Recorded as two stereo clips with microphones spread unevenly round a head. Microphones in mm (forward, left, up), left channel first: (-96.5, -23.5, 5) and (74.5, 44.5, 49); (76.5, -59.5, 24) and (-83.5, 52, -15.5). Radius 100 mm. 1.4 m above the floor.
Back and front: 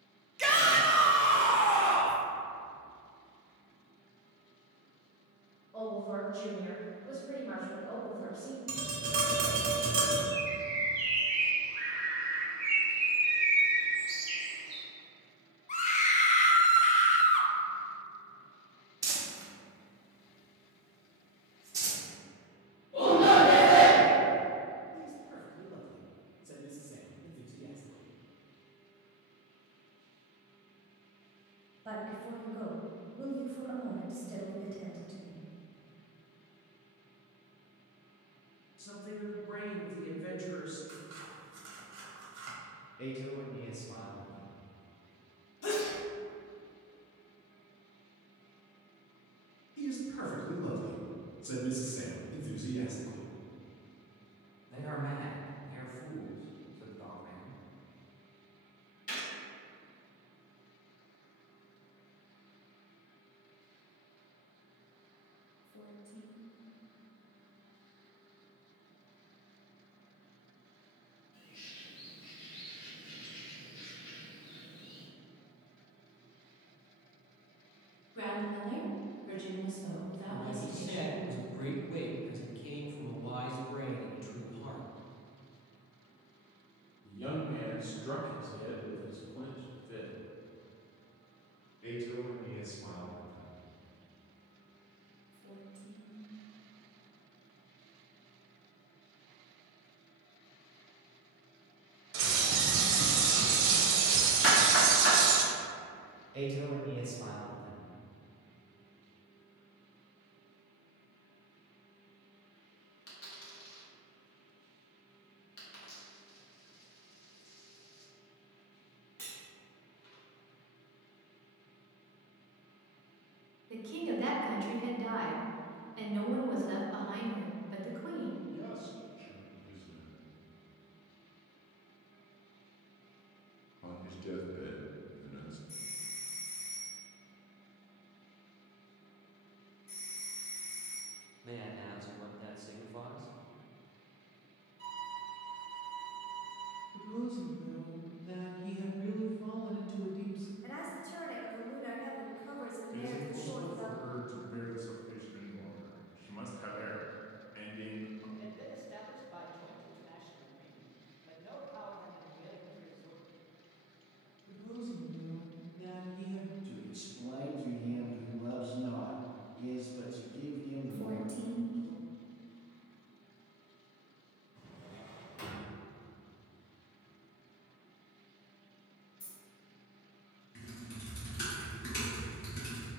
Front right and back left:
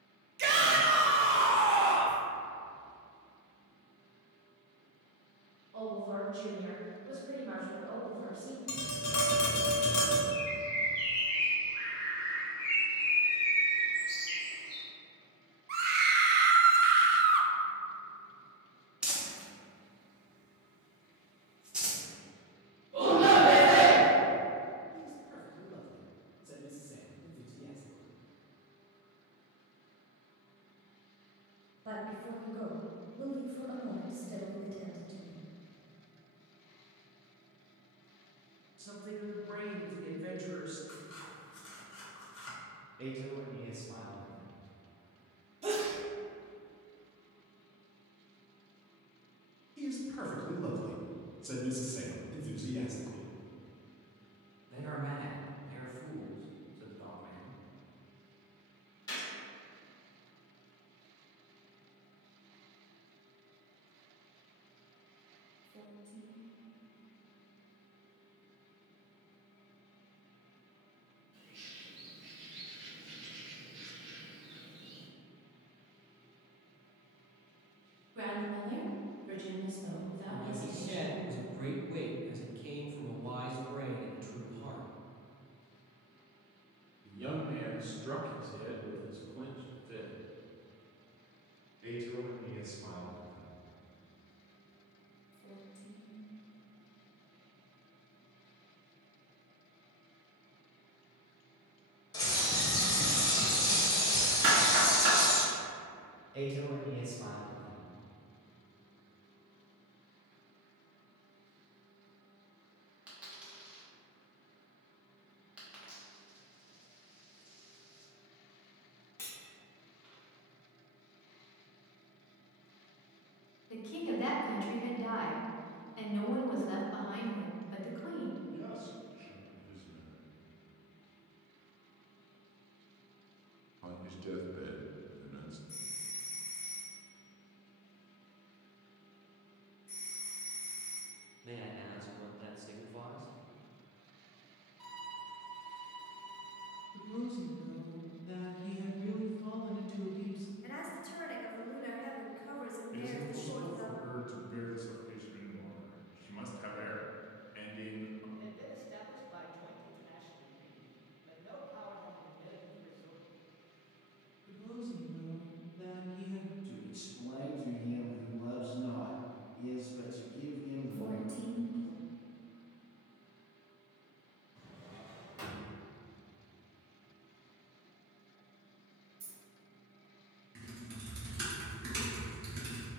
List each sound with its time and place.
0.4 s a shout: 115° left, 0.7 m; by 2.2 s 165° left, 3 m
5.7 s a woman speaking: 130° left, 1.2 m
8.7 s tapping: 30° right, 0.9 m
10.3 s a bird: 20° right, 1.1 m
15.7 s a scream: 165° left, 0.5 m
19.0 s crumpling: 45° left, 0.5 m
22.9 s a shout: 170° left, 1.5 m
24.9 s a man speaking: 125° right, 0.9 m
31.9 s a woman speaking: 100° left, 0.9 m
38.8 s a woman speaking: 175° left, 0.8 m
40.9 s scissors: 10° right, 1.0 m
43.0 s a man speaking: 175° right, 0.5 m
45.6 s a sneeze: 155° right, 0.6 m
49.8 s a man speaking: 125° right, 1.0 m
54.7 s a man speaking: 125° left, 1.5 m
59.1 s a gunshot: 105° right, 1.3 m
65.6 s a woman speaking: 160° right, 0.6 m
71.3 s a bird: 175° left, 1.4 m
78.2 s a woman speaking: 175° left, 1.8 m
80.3 s a man speaking: 165° right, 0.9 m
87.0 s a man speaking: 135° left, 1.8 m
91.8 s a man speaking: 155° left, 1.2 m
95.3 s a woman speaking: 15° right, 1.2 m
102.1 s a bird: 35° left, 0.6 m
104.4 s knocking: 175° right, 1.5 m
106.3 s a man speaking: 90° left, 0.7 m
113.1 s a dropped coin: 120° right, 1.0 m
119.2 s cutlery clinking: 65° right, 0.6 m
123.7 s a woman speaking: 15° right, 0.9 m
128.5 s a man speaking: 140° left, 1.4 m
133.8 s a man speaking: 155° left, 0.6 m
135.7 s a doorbell: 120° right, 0.7 m
141.4 s a man speaking: 85° left, 0.6 m
144.8 s a violin: 45° left, 0.7 m
146.9 s a woman speaking: 70° right, 0.9 m
150.6 s a woman speaking: 80° right, 0.7 m
152.9 s a man speaking: 80° right, 0.7 m
158.4 s a man speaking: 110° left, 1.0 m
164.5 s a woman speaking: 125° right, 1.1 m
166.6 s a man speaking: 40° right, 0.9 m
170.9 s a woman speaking: 65° left, 0.5 m
174.6 s a drawer: 140° right, 1.3 m
179.2 s keys jangling: 155° left, 1.7 m
180.6 s typing on a keyboard: 170° left, 1.0 m